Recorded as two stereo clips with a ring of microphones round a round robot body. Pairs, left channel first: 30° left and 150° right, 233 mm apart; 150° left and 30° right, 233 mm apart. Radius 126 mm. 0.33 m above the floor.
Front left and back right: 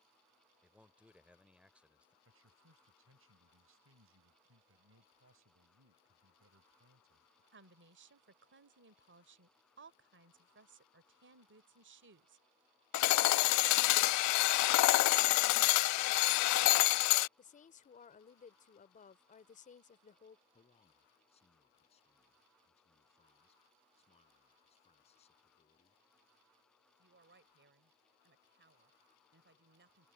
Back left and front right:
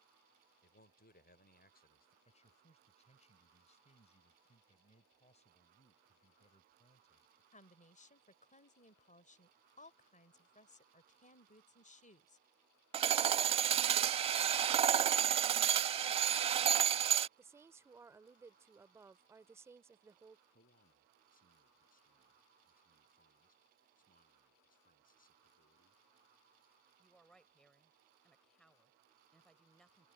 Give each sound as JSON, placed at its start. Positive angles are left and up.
{"t": 0.6, "sound": "a man speaking", "azimuth_deg": 130}
{"t": 2.2, "sound": "a man speaking", "azimuth_deg": -150}
{"t": 7.5, "sound": "a woman speaking", "azimuth_deg": -160}
{"t": 12.9, "sound": "hammering", "azimuth_deg": 35}
{"t": 17.4, "sound": "a woman speaking", "azimuth_deg": 40}
{"t": 20.5, "sound": "a man speaking", "azimuth_deg": 95}
{"t": 27.0, "sound": "a woman speaking", "azimuth_deg": -125}